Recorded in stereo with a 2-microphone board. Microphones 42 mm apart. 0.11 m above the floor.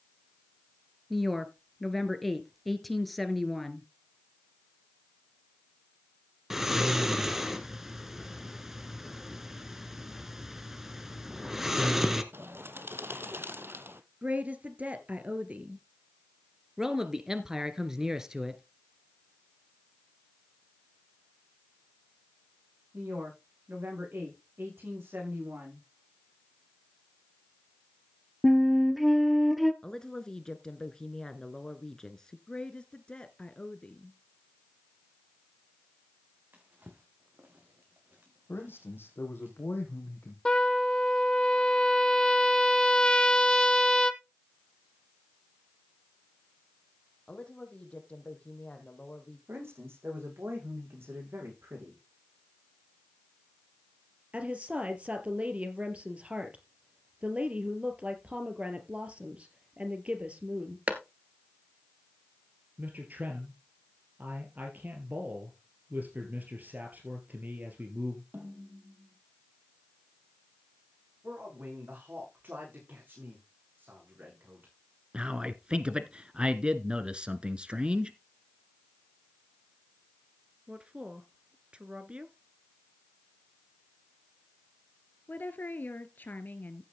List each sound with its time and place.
1.1 s a woman speaking: centre (ahead or behind), 1.6 m
6.5 s snoring: 10° right (ahead or behind), 1.2 m
12.3 s a bird: 70° right (ahead or behind), 0.9 m
14.2 s a woman speaking: 35° right (ahead or behind), 1.8 m
16.8 s a man speaking: 15° right (ahead or behind), 1.4 m
22.9 s a woman speaking: 70° right (ahead or behind), 7.5 m
28.4 s a flute: centre (ahead or behind), 1.0 m
29.8 s a woman speaking: 15° left (ahead or behind), 1.1 m
32.5 s a woman speaking: 25° left (ahead or behind), 1.3 m
36.5 s a drawer: 50° right (ahead or behind), 4 m
38.5 s a man speaking: 60° left (ahead or behind), 4.5 m
40.5 s a trumpet: 20° left (ahead or behind), 0.8 m
47.3 s a woman speaking: 25° left (ahead or behind), 3.5 m
49.5 s a man speaking: 80° right, 8 m
54.3 s a woman speaking: 35° right (ahead or behind), 2.5 m
60.9 s a clap: 35° right (ahead or behind), 1.6 m
62.8 s a man speaking: 50° right (ahead or behind), 2.5 m
68.3 s a snare drum: 55° right (ahead or behind), 4 m
71.2 s a man speaking: 55° right (ahead or behind), 8.5 m
75.1 s a man speaking: 25° right (ahead or behind), 1.1 m
80.7 s a woman speaking: 30° right (ahead or behind), 1.2 m
85.3 s a woman speaking: 45° left (ahead or behind), 1.5 m